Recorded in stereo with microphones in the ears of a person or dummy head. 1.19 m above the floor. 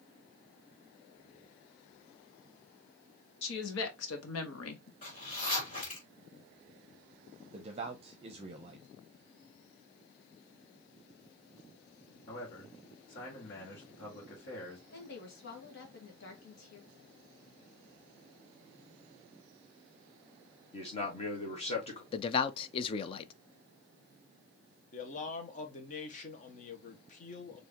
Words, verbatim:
She is vexed at the memory. The devout Israelite. However, Simon managed the public affairs. And they were swallowed up in the darkened tears. He is not merely the receptacle. The devout Israelite. The alarm of the nation on the repeal of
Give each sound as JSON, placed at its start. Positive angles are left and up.
{"t": 3.4, "sound": "a woman speaking", "side_deg": 70, "distance_m": 1.7}
{"t": 5.0, "sound": "a zipper", "side_deg": 45, "distance_m": 3.0}
{"t": 7.5, "sound": "a man speaking", "side_deg": -30, "distance_m": 0.7}
{"t": 12.3, "sound": "a man speaking", "side_deg": 55, "distance_m": 2.0}
{"t": 14.9, "sound": "a woman speaking", "side_deg": 60, "distance_m": 1.8}
{"t": 20.7, "sound": "a man speaking", "side_deg": 35, "distance_m": 1.9}
{"t": 22.1, "sound": "a man speaking", "side_deg": 30, "distance_m": 0.5}
{"t": 24.9, "sound": "a man speaking", "side_deg": 40, "distance_m": 0.9}